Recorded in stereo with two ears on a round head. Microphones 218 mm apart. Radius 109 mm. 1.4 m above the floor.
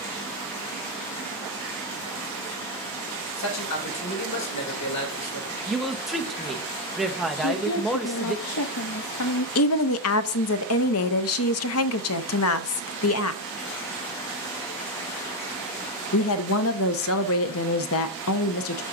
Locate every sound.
3.4 s a man speaking: 80° left, 3 m
5.7 s a woman speaking: centre (ahead or behind), 0.9 m
7.3 s a woman speaking: 65° left (ahead or behind), 0.7 m
9.6 s a woman speaking: 60° left (ahead or behind), 0.6 m
16.1 s a woman speaking: 60° left (ahead or behind), 0.6 m